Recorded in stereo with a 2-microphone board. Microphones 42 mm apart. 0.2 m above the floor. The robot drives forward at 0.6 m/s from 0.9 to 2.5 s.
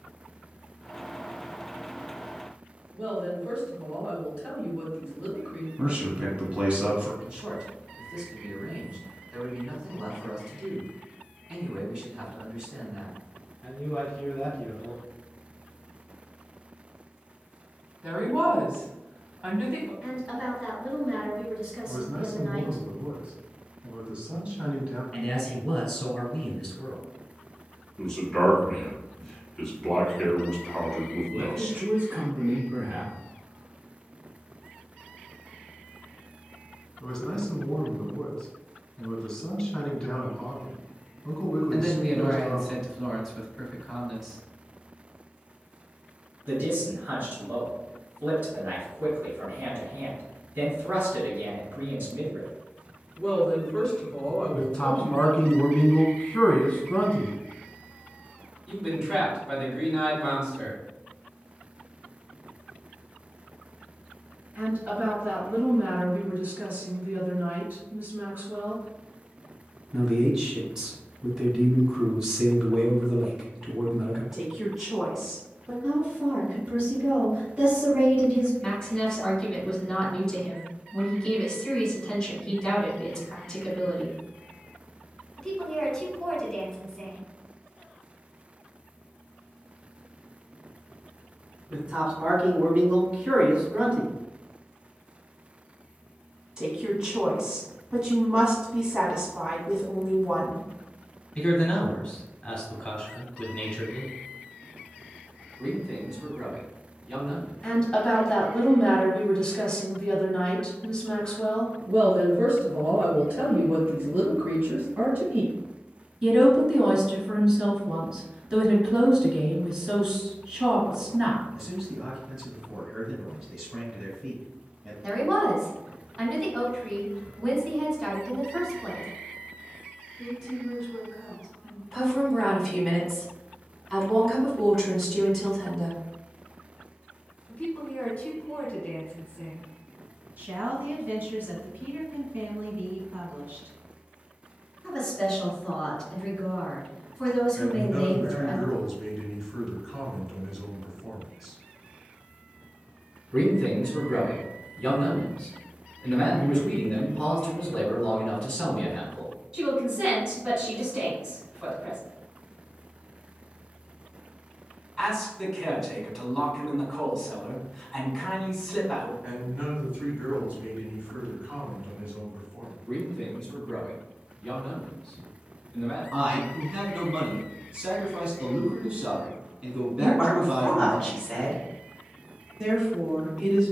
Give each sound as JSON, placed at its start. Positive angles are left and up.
{"t": 2.9, "sound": "a woman speaking", "side_deg": -25, "distance_m": 1.6}
{"t": 5.8, "sound": "a man speaking", "side_deg": -30, "distance_m": 1.2}
{"t": 7.2, "sound": "a man speaking", "side_deg": -25, "distance_m": 1.5}
{"t": 13.6, "sound": "a man speaking", "side_deg": 25, "distance_m": 1.3}
{"t": 18.0, "sound": "a woman speaking", "side_deg": -25, "distance_m": 1.5}
{"t": 20.0, "sound": "a woman speaking", "side_deg": -25, "distance_m": 1.6}
{"t": 21.9, "sound": "a man speaking", "side_deg": -30, "distance_m": 1.1}
{"t": 25.1, "sound": "a man speaking", "side_deg": 10, "distance_m": 1.0}
{"t": 28.0, "sound": "a man speaking", "side_deg": 10, "distance_m": 1.8}
{"t": 31.3, "sound": "a man speaking", "side_deg": -50, "distance_m": 1.8}
{"t": 37.0, "sound": "a man speaking", "side_deg": 15, "distance_m": 1.5}
{"t": 41.7, "sound": "a man speaking", "side_deg": -5, "distance_m": 1.0}
{"t": 46.5, "sound": "a man speaking", "side_deg": -55, "distance_m": 1.8}
{"t": 53.2, "sound": "a woman speaking", "side_deg": 10, "distance_m": 1.8}
{"t": 54.5, "sound": "a man speaking", "side_deg": 25, "distance_m": 1.1}
{"t": 58.7, "sound": "a man speaking", "side_deg": -15, "distance_m": 1.9}
{"t": 64.5, "sound": "a woman speaking", "side_deg": -45, "distance_m": 1.8}
{"t": 69.9, "sound": "a man speaking", "side_deg": -15, "distance_m": 1.3}
{"t": 74.3, "sound": "a woman speaking", "side_deg": -10, "distance_m": 1.3}
{"t": 75.8, "sound": "a woman speaking", "side_deg": -30, "distance_m": 1.4}
{"t": 78.6, "sound": "a woman speaking", "side_deg": 10, "distance_m": 1.9}
{"t": 85.4, "sound": "a woman speaking", "side_deg": 15, "distance_m": 1.0}
{"t": 91.7, "sound": "a man speaking", "side_deg": -30, "distance_m": 1.4}
{"t": 96.6, "sound": "a woman speaking", "side_deg": -20, "distance_m": 1.0}
{"t": 101.3, "sound": "a man speaking", "side_deg": 20, "distance_m": 1.0}
{"t": 105.6, "sound": "a man speaking", "side_deg": -10, "distance_m": 1.5}
{"t": 107.6, "sound": "a woman speaking", "side_deg": 20, "distance_m": 1.0}
{"t": 111.9, "sound": "a woman speaking", "side_deg": -45, "distance_m": 1.3}
{"t": 116.2, "sound": "a woman speaking", "side_deg": -15, "distance_m": 1.1}
{"t": 121.5, "sound": "a man speaking", "side_deg": -10, "distance_m": 1.0}
{"t": 125.0, "sound": "a woman speaking", "side_deg": -10, "distance_m": 1.2}
{"t": 130.2, "sound": "a woman speaking", "side_deg": -10, "distance_m": 1.4}
{"t": 131.9, "sound": "a woman speaking", "side_deg": 0, "distance_m": 1.4}
{"t": 137.5, "sound": "a woman speaking", "side_deg": 25, "distance_m": 1.2}
{"t": 140.4, "sound": "a woman speaking", "side_deg": -50, "distance_m": 1.5}
{"t": 144.8, "sound": "a woman speaking", "side_deg": 10, "distance_m": 1.8}
{"t": 147.6, "sound": "a man speaking", "side_deg": -10, "distance_m": 1.1}
{"t": 153.3, "sound": "a man speaking", "side_deg": 5, "distance_m": 1.4}
{"t": 159.5, "sound": "a woman speaking", "side_deg": -20, "distance_m": 1.6}
{"t": 165.0, "sound": "a man speaking", "side_deg": -5, "distance_m": 1.5}
{"t": 169.2, "sound": "a man speaking", "side_deg": -35, "distance_m": 1.8}
{"t": 172.9, "sound": "a man speaking", "side_deg": 15, "distance_m": 1.9}
{"t": 176.1, "sound": "a man speaking", "side_deg": -30, "distance_m": 1.2}
{"t": 180.0, "sound": "a woman speaking", "side_deg": -10, "distance_m": 1.8}
{"t": 182.6, "sound": "a woman speaking", "side_deg": -10, "distance_m": 1.4}